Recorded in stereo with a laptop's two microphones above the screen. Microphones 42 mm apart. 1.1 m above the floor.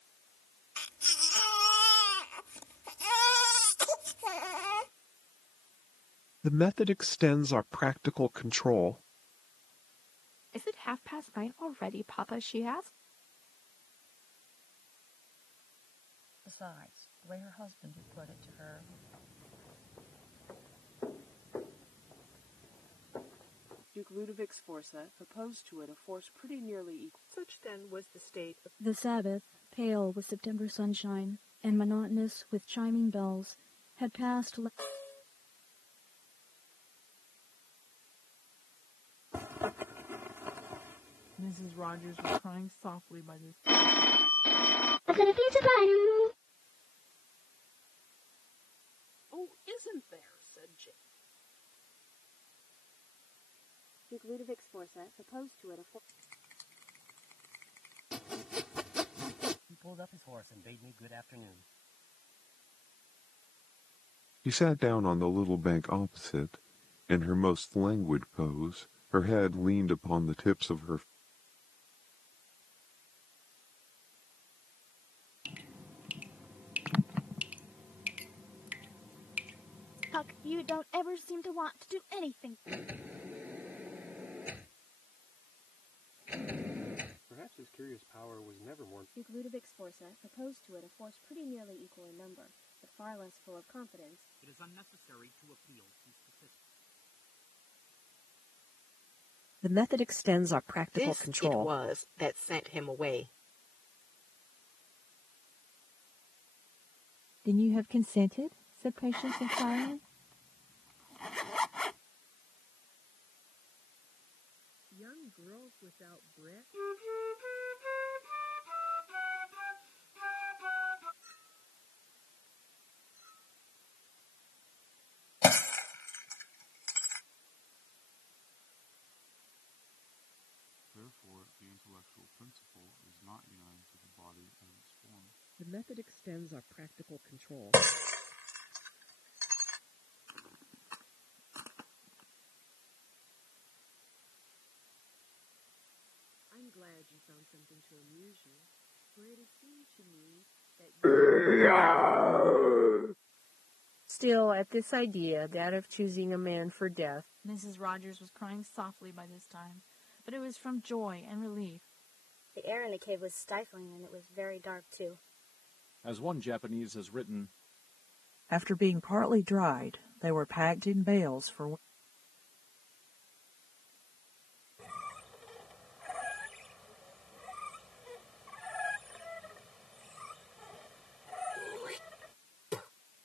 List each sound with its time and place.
0.8 s a baby crying: 55° left (ahead or behind)
6.4 s a man speaking: 15° left (ahead or behind)
10.5 s a woman speaking: 25° left (ahead or behind)
16.4 s a woman speaking: 40° right (ahead or behind)
18.0 s footsteps: 35° left (ahead or behind); by 23.8 s 70° left (ahead or behind)
23.9 s a woman speaking: 45° right (ahead or behind)
27.3 s a woman speaking: 50° left (ahead or behind)
28.8 s a woman speaking: 40° right (ahead or behind)
34.8 s a snare drum: 55° left (ahead or behind)
39.3 s a zipper: 70° right (ahead or behind)
41.4 s a woman speaking: 45° left (ahead or behind)
43.7 s a phone ringing: 60° left (ahead or behind)
45.1 s singing: 15° right (ahead or behind)
49.3 s a woman speaking: 40° left (ahead or behind)
54.1 s a woman speaking: 40° left (ahead or behind)
56.1 s a finger snap: 70° left (ahead or behind)
58.1 s sawing: 20° right (ahead or behind)
59.7 s a man speaking: 85° right
64.5 s a man speaking: 5° left (ahead or behind)
75.5 s dripping: 35° right (ahead or behind)
80.1 s a woman speaking: 35° left (ahead or behind)
82.7 s a sliding door: 40° right (ahead or behind)
87.3 s a man speaking: 40° left (ahead or behind)
89.2 s a woman speaking: 20° left (ahead or behind)
94.4 s a man speaking: 65° left (ahead or behind)
99.6 s a man speaking: 60° right (ahead or behind)
101.0 s a woman speaking: 30° right (ahead or behind)
107.5 s a woman speaking: 50° right (ahead or behind)
109.1 s a zipper: 20° left (ahead or behind)
114.9 s a woman speaking: 75° right (ahead or behind)
116.7 s a flute: 30° right (ahead or behind)
121.2 s a clink: 70° right (ahead or behind)
125.4 s breaking glass: 75° left (ahead or behind)
130.9 s a man speaking: 10° left (ahead or behind)
135.6 s a man speaking: 30° right (ahead or behind)
137.7 s breaking glass: 80° right
140.3 s crushing: 85° right
146.5 s a woman speaking: 35° right (ahead or behind)
151.0 s a scream: 5° right (ahead or behind)
154.1 s a woman speaking: 75° right (ahead or behind)
157.4 s a woman speaking: 10° right (ahead or behind)
162.6 s a woman speaking: 70° right (ahead or behind)
166.0 s a man speaking: centre (ahead or behind)
168.5 s a woman speaking: 80° right
174.8 s a squeak: 10° left (ahead or behind)
181.6 s throat clearing: 20° right (ahead or behind)